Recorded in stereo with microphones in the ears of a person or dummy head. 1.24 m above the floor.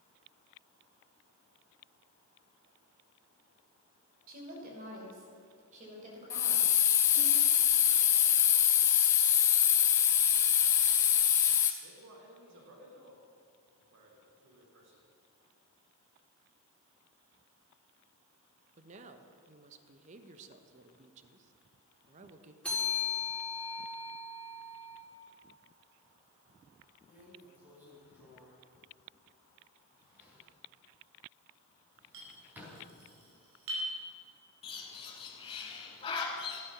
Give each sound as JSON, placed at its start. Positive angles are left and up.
{"t": 4.3, "sound": "a woman speaking", "side_deg": -50, "distance_m": 4.0}
{"t": 6.3, "sound": "a hiss", "side_deg": 15, "distance_m": 1.0}
{"t": 11.8, "sound": "a man speaking", "side_deg": -70, "distance_m": 4.0}
{"t": 18.8, "sound": "a woman speaking", "side_deg": -35, "distance_m": 1.2}
{"t": 22.6, "sound": "a bell", "side_deg": 5, "distance_m": 4.0}
{"t": 27.1, "sound": "a drawer", "side_deg": -10, "distance_m": 4.5}
{"t": 32.1, "sound": "a clink", "side_deg": -75, "distance_m": 5.0}
{"t": 34.6, "sound": "a bird", "side_deg": 25, "distance_m": 1.9}